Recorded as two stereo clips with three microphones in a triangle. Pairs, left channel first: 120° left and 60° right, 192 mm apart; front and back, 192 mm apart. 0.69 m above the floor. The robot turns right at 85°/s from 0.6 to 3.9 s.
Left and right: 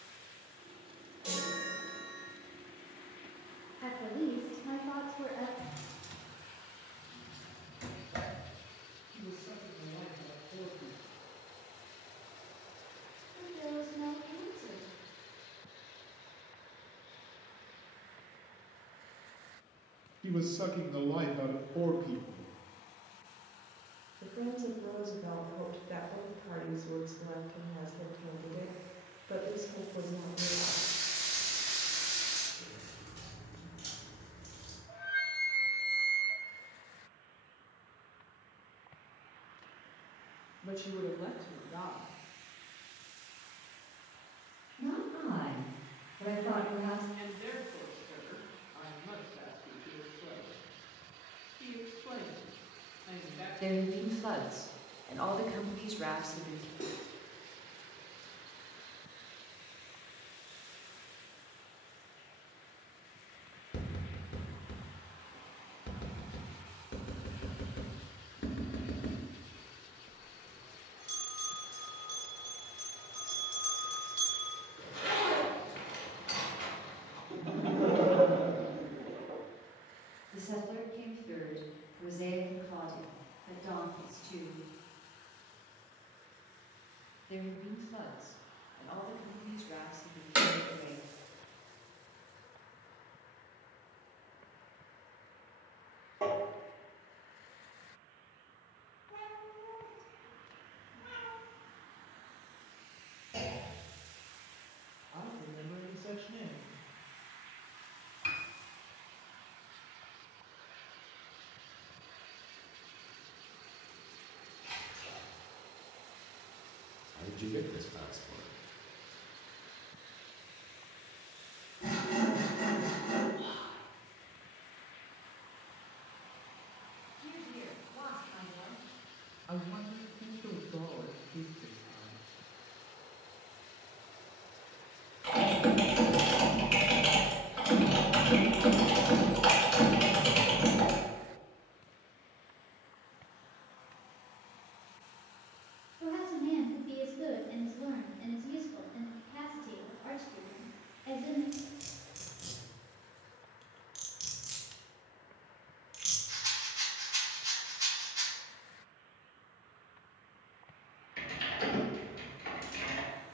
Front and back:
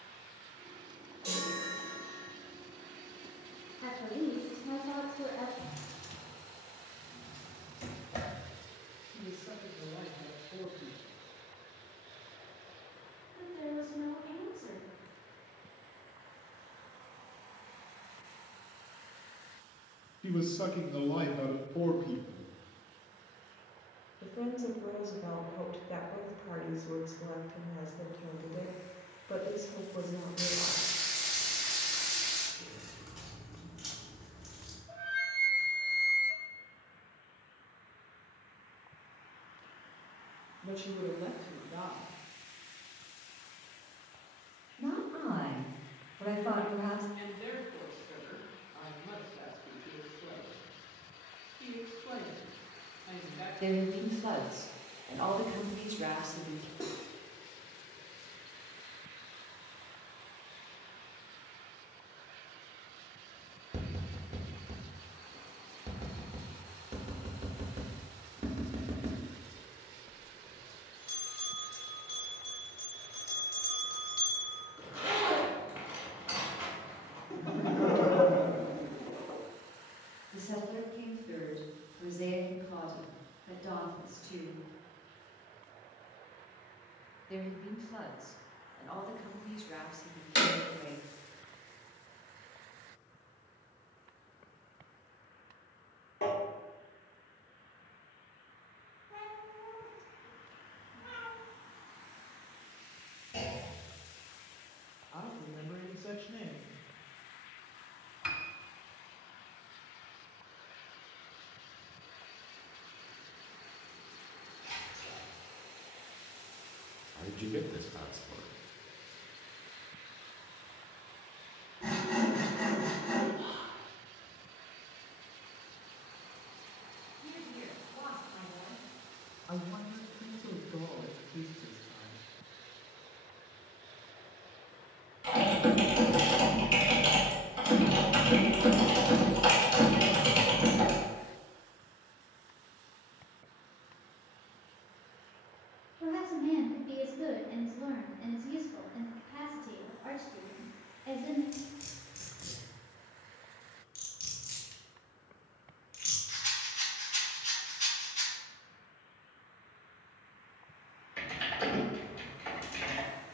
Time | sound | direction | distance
1.2 | a chime | 145° right | 1.4 m
3.8 | a woman speaking | 45° left | 0.6 m
5.6 | a drawer | 50° right | 0.7 m
9.1 | a man speaking | 95° left | 1.5 m
13.3 | a woman speaking | 35° left | 1.5 m
20.2 | a man speaking | 25° right | 0.5 m
24.2 | a woman speaking | 45° right | 0.8 m
30.4 | frying | 85° left | 1.5 m
32.6 | keys jangling | 90° left | 1.6 m
34.9 | a flute | 125° left | 1.0 m
40.6 | a woman speaking | straight behind | 0.6 m
44.8 | a woman speaking | 70° left | 1.6 m
47.1 | a woman speaking | 5° right | 1.1 m
53.6 | a woman speaking | 150° right | 0.6 m
56.8 | cutlery clinking | 70° left | 0.7 m
63.7 | tapping | 130° left | 0.5 m
69.5 | a bell | 20° right | 1.3 m
74.8 | a zipper | 105° left | 1.7 m
77.3 | laughter | 55° right | 0.5 m
80.3 | a woman speaking | 10° right | 1.8 m
87.3 | a woman speaking | 85° left | 0.7 m
90.3 | hammering | 25° left | 1.3 m
96.2 | tapping | 10° left | 1.5 m
99.1 | a cat meowing | 60° left | 1.8 m
103.3 | a clunk | 15° left | 1.2 m
105.1 | a man speaking | 75° right | 0.6 m
108.2 | a piano | 95° right | 0.7 m
114.6 | a splash | 35° left | 1.7 m
117.2 | a man speaking | 105° right | 0.5 m
121.8 | sawing | 80° left | 0.8 m
123.3 | whispering | 105° left | 1.8 m
127.2 | a woman speaking | 55° left | 1.2 m
129.5 | a man speaking | 45° left | 0.5 m
135.2 | typing on a keyboard | 145° right | 1.3 m
146.0 | a woman speaking | 115° left | 1.2 m
151.5 | cutlery clinking | 30° left | 0.7 m
156.3 | a rattle | 5° left | 0.9 m
161.2 | typing on a keyboard | 80° left | 1.2 m